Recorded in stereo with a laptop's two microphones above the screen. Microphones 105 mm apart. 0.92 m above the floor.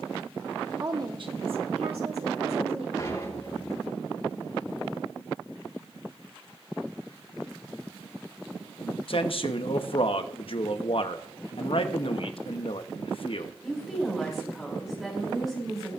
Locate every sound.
0.8 s a woman speaking: 30° right (ahead or behind), 0.8 m; by 2.9 s 80° right, 3 m
3.0 s dishes clattering: 35° left (ahead or behind), 5 m
9.1 s a man speaking: 60° left (ahead or behind), 0.9 m
13.6 s a woman speaking: centre (ahead or behind), 3.5 m